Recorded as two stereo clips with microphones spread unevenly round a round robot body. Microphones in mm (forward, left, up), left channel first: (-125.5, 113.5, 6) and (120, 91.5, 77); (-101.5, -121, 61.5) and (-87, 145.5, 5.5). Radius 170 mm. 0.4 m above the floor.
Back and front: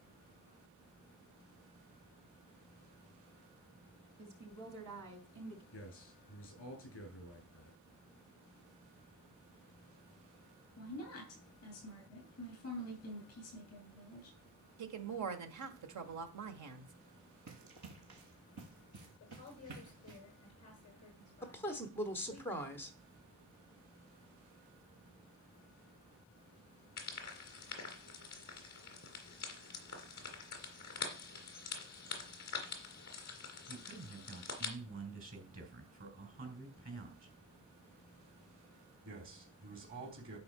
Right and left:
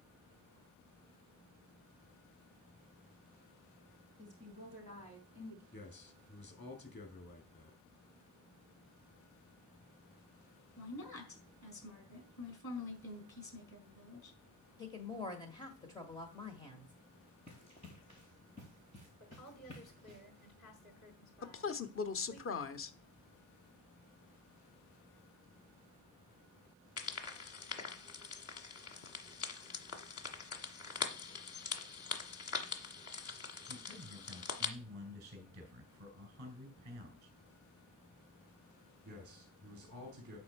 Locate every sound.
4.2 s a woman speaking: 35° right, 3.5 m; by 5.6 s 15° right, 4 m
5.7 s a man speaking: 150° right, 5 m
10.8 s a woman speaking: 135° right, 5.5 m
14.8 s a woman speaking: 10° right, 1.6 m
17.5 s running footsteps: 20° right, 1.7 m
19.2 s a woman speaking: 120° right, 7 m
21.4 s a woman speaking: 125° right, 1.3 m
27.0 s frying: 130° right, 1.8 m
33.7 s a man speaking: 35° left, 4 m
39.0 s a man speaking: 35° left, 4 m